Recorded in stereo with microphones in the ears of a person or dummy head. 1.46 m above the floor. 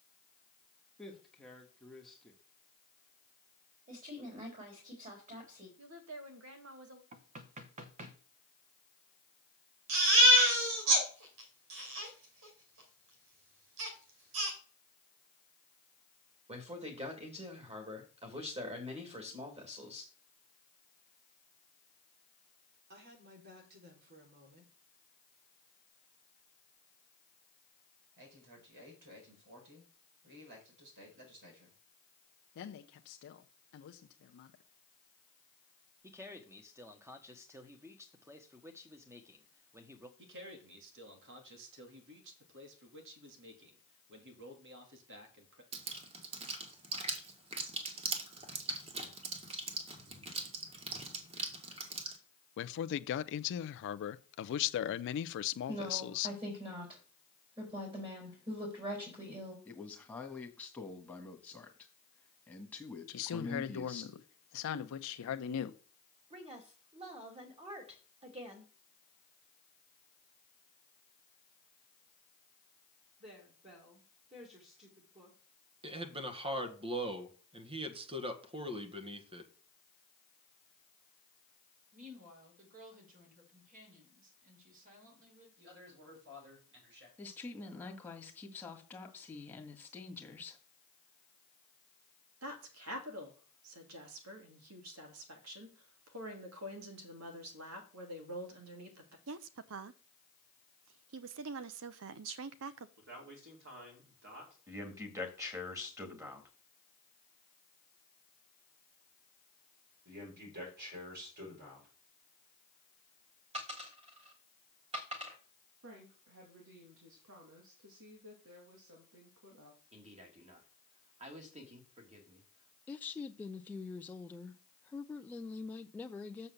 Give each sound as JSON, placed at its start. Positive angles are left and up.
{"t": 1.0, "sound": "a man speaking", "side_deg": 0, "distance_m": 1.7}
{"t": 3.9, "sound": "a woman speaking", "side_deg": -40, "distance_m": 3.5}
{"t": 5.8, "sound": "a woman speaking", "side_deg": -75, "distance_m": 1.7}
{"t": 7.1, "sound": "knocking", "side_deg": -40, "distance_m": 1.0}
{"t": 9.9, "sound": "a baby crying", "side_deg": -70, "distance_m": 2.5}
{"t": 16.5, "sound": "a man speaking", "side_deg": -30, "distance_m": 2.5}
{"t": 22.9, "sound": "a woman speaking", "side_deg": -55, "distance_m": 3.0}
{"t": 28.2, "sound": "a man speaking", "side_deg": -60, "distance_m": 5.0}
{"t": 32.5, "sound": "a woman speaking", "side_deg": 55, "distance_m": 0.8}
{"t": 36.0, "sound": "a man speaking", "side_deg": -15, "distance_m": 1.2}
{"t": 40.2, "sound": "a man speaking", "side_deg": -65, "distance_m": 2.5}
{"t": 45.7, "sound": "dripping", "side_deg": -30, "distance_m": 2.0}
{"t": 52.6, "sound": "a man speaking", "side_deg": 65, "distance_m": 0.6}
{"t": 55.7, "sound": "a woman speaking", "side_deg": -25, "distance_m": 5.0}
{"t": 59.6, "sound": "a man speaking", "side_deg": 5, "distance_m": 1.5}
{"t": 63.1, "sound": "a man speaking", "side_deg": 75, "distance_m": 0.9}
{"t": 66.3, "sound": "a woman speaking", "side_deg": -35, "distance_m": 2.0}
{"t": 73.2, "sound": "a woman speaking", "side_deg": -35, "distance_m": 2.0}
{"t": 75.8, "sound": "a man speaking", "side_deg": -25, "distance_m": 1.5}
{"t": 81.9, "sound": "a woman speaking", "side_deg": -45, "distance_m": 4.5}
{"t": 85.6, "sound": "a man speaking", "side_deg": -65, "distance_m": 6.0}
{"t": 87.2, "sound": "a woman speaking", "side_deg": 15, "distance_m": 1.8}
{"t": 92.4, "sound": "a woman speaking", "side_deg": -85, "distance_m": 2.5}
{"t": 99.3, "sound": "a woman speaking", "side_deg": -70, "distance_m": 0.7}
{"t": 103.0, "sound": "a man speaking", "side_deg": -65, "distance_m": 3.0}
{"t": 104.7, "sound": "a man speaking", "side_deg": -15, "distance_m": 1.8}
{"t": 110.0, "sound": "a man speaking", "side_deg": -60, "distance_m": 5.5}
{"t": 113.5, "sound": "a dropped coin", "side_deg": -35, "distance_m": 1.7}
{"t": 115.8, "sound": "a woman speaking", "side_deg": -75, "distance_m": 2.0}
{"t": 119.9, "sound": "a man speaking", "side_deg": -35, "distance_m": 2.0}
{"t": 122.9, "sound": "a woman speaking", "side_deg": 10, "distance_m": 0.6}